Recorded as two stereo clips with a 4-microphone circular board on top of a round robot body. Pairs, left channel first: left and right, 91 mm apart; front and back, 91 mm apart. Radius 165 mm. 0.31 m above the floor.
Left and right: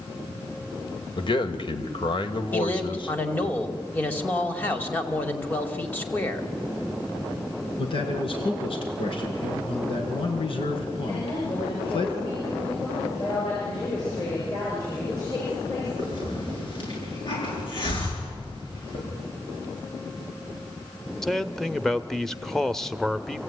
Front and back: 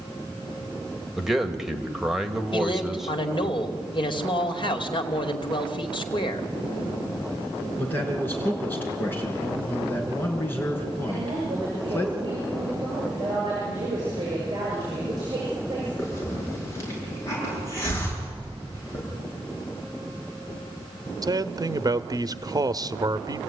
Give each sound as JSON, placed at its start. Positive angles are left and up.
{"t": 1.2, "sound": "a man speaking", "azimuth_deg": 95, "distance_m": 2.5}
{"t": 2.5, "sound": "a man speaking", "azimuth_deg": 20, "distance_m": 2.5}
{"t": 7.8, "sound": "a man speaking", "azimuth_deg": 70, "distance_m": 5.5}
{"t": 11.1, "sound": "a woman speaking", "azimuth_deg": 135, "distance_m": 8.5}
{"t": 16.0, "sound": "a hiss", "azimuth_deg": 60, "distance_m": 8.0}
{"t": 21.2, "sound": "a man speaking", "azimuth_deg": 175, "distance_m": 1.2}